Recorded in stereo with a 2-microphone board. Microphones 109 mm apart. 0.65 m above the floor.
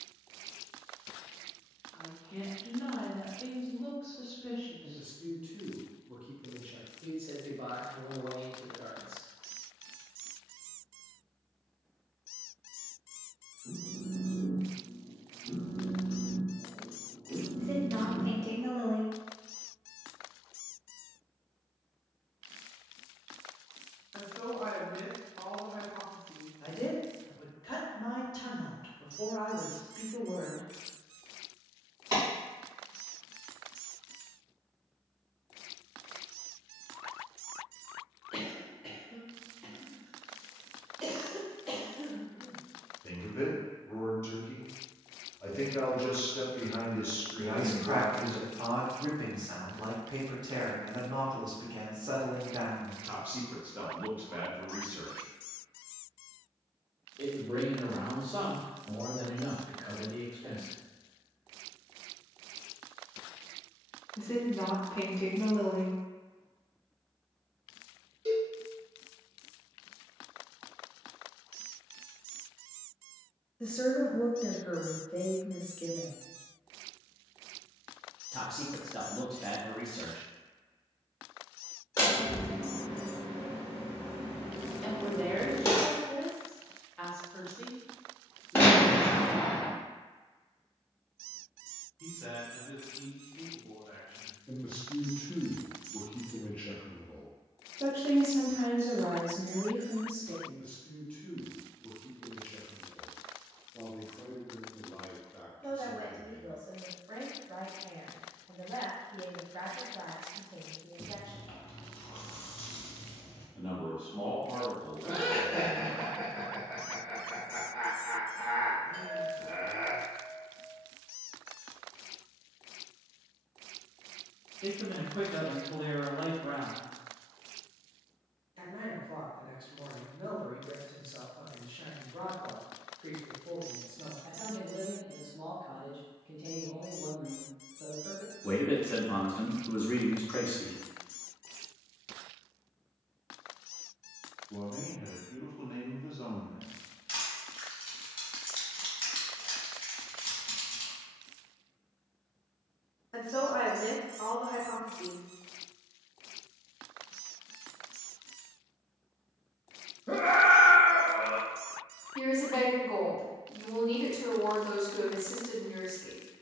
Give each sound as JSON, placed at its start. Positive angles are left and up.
{"t": 1.9, "sound": "a woman speaking", "side_deg": 20, "distance_m": 0.8}
{"t": 4.8, "sound": "a man speaking", "side_deg": -15, "distance_m": 0.8}
{"t": 7.0, "sound": "a man speaking", "side_deg": -60, "distance_m": 1.0}
{"t": 13.7, "sound": "a phone buzzing", "side_deg": 35, "distance_m": 0.8}
{"t": 17.6, "sound": "a woman speaking", "side_deg": -30, "distance_m": 0.5}
{"t": 24.1, "sound": "a woman speaking", "side_deg": -15, "distance_m": 0.7}
{"t": 26.6, "sound": "a woman speaking", "side_deg": 35, "distance_m": 1.0}
{"t": 32.1, "sound": "a clap", "side_deg": -35, "distance_m": 1.8}
{"t": 38.3, "sound": "a cough", "side_deg": 0, "distance_m": 0.9}
{"t": 43.0, "sound": "a man speaking", "side_deg": 20, "distance_m": 0.9}
{"t": 47.4, "sound": "a man speaking", "side_deg": -40, "distance_m": 0.8}
{"t": 53.0, "sound": "a man speaking", "side_deg": -15, "distance_m": 0.7}
{"t": 57.2, "sound": "a man speaking", "side_deg": -35, "distance_m": 1.4}
{"t": 64.2, "sound": "a woman speaking", "side_deg": 25, "distance_m": 0.7}
{"t": 68.2, "sound": "a cowbell", "side_deg": -65, "distance_m": 1.2}
{"t": 73.6, "sound": "a woman speaking", "side_deg": 10, "distance_m": 0.6}
{"t": 78.3, "sound": "a man speaking", "side_deg": 0, "distance_m": 0.7}
{"t": 82.0, "sound": "a door slam", "side_deg": 30, "distance_m": 1.2}
{"t": 84.8, "sound": "a woman speaking", "side_deg": 5, "distance_m": 1.0}
{"t": 88.5, "sound": "a gunshot", "side_deg": 20, "distance_m": 0.8}
{"t": 92.0, "sound": "a man speaking", "side_deg": -15, "distance_m": 1.1}
{"t": 94.5, "sound": "a man speaking", "side_deg": 10, "distance_m": 0.6}
{"t": 97.8, "sound": "a woman speaking", "side_deg": -25, "distance_m": 1.6}
{"t": 100.4, "sound": "a man speaking", "side_deg": 15, "distance_m": 0.8}
{"t": 105.6, "sound": "a woman speaking", "side_deg": -40, "distance_m": 1.1}
{"t": 111.0, "sound": "chewing", "side_deg": 65, "distance_m": 0.8}
{"t": 113.5, "sound": "a man speaking", "side_deg": -10, "distance_m": 1.1}
{"t": 115.0, "sound": "laughter", "side_deg": 15, "distance_m": 0.6}
{"t": 118.9, "sound": "a chime", "side_deg": 15, "distance_m": 0.7}
{"t": 124.6, "sound": "a man speaking", "side_deg": -50, "distance_m": 1.4}
{"t": 128.6, "sound": "a man speaking", "side_deg": -50, "distance_m": 1.1}
{"t": 134.2, "sound": "a man speaking", "side_deg": -35, "distance_m": 1.0}
{"t": 138.4, "sound": "a man speaking", "side_deg": 20, "distance_m": 0.5}
{"t": 144.5, "sound": "a man speaking", "side_deg": 35, "distance_m": 0.6}
{"t": 147.1, "sound": "crushing", "side_deg": 55, "distance_m": 1.0}
{"t": 153.1, "sound": "a woman speaking", "side_deg": 45, "distance_m": 0.8}
{"t": 160.1, "sound": "a scream", "side_deg": 15, "distance_m": 0.7}
{"t": 162.2, "sound": "a woman speaking", "side_deg": 35, "distance_m": 0.9}